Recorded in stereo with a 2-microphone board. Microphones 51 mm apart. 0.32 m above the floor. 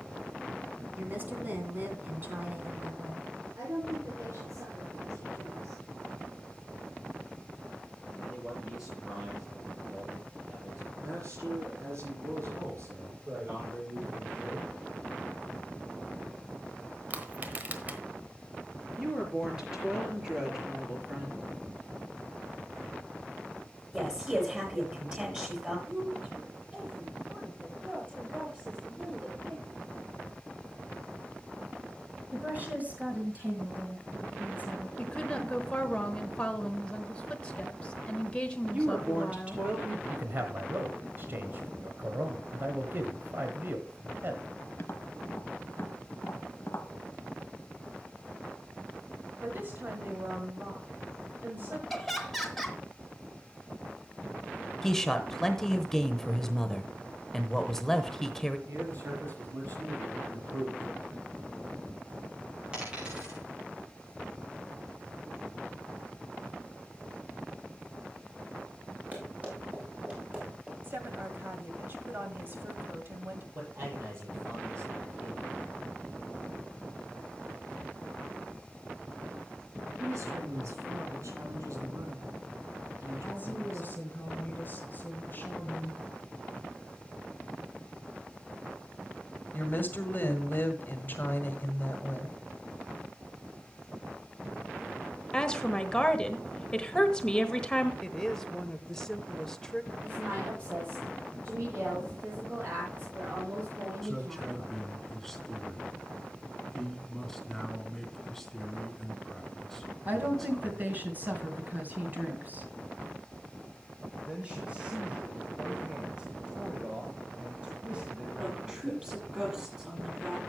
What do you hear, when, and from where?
0.9 s a woman speaking: 40° right (ahead or behind), 2.5 m
3.5 s a woman speaking: 60° right (ahead or behind), 5.5 m
8.1 s a man speaking: 15° right (ahead or behind), 3.5 m
11.0 s a man speaking: 60° right (ahead or behind), 6.5 m
12.5 s a man speaking: 45° right (ahead or behind), 7.5 m
17.1 s crushing: 35° right (ahead or behind), 1.2 m
19.0 s a woman speaking: 10° right (ahead or behind), 5 m
23.9 s a woman speaking: 20° right (ahead or behind), 6.5 m
25.9 s a woman speaking: 30° right (ahead or behind), 8.5 m
32.3 s a woman speaking: 30° right (ahead or behind), 2.5 m
35.0 s a woman speaking: 20° left (ahead or behind), 1.0 m
38.7 s a woman speaking: 25° right (ahead or behind), 6.5 m
40.1 s a man speaking: 45° right (ahead or behind), 1.4 m
44.8 s tapping: 50° left (ahead or behind), 0.9 m
49.4 s a woman speaking: 40° right (ahead or behind), 1.7 m
51.9 s laughter: 5° left (ahead or behind), 0.9 m
54.8 s a man speaking: 10° left (ahead or behind), 0.9 m
58.7 s a man speaking: 60° right (ahead or behind), 5.5 m
62.7 s a dropped coin: 20° right (ahead or behind), 5 m
69.1 s running footsteps: 35° right (ahead or behind), 5 m; by 70.7 s 20° right (ahead or behind), 5.5 m
70.8 s a woman speaking: 40° right (ahead or behind), 2 m
73.5 s a man speaking: 45° right (ahead or behind), 9 m
80.0 s a woman speaking: 70° right (ahead or behind), 4 m
83.2 s a woman speaking: 40° left (ahead or behind), 3 m
89.5 s a woman speaking: 40° left (ahead or behind), 1.9 m
95.3 s a woman speaking: 15° left (ahead or behind), 1.2 m
98.0 s a woman speaking: 10° left (ahead or behind), 0.8 m
100.0 s a woman speaking: 40° right (ahead or behind), 8 m
104.0 s a man speaking: 5° left (ahead or behind), 3 m
110.0 s a woman speaking: 35° right (ahead or behind), 2.5 m
114.2 s a man speaking: 20° right (ahead or behind), 1.6 m
118.4 s a woman speaking: 15° right (ahead or behind), 7.5 m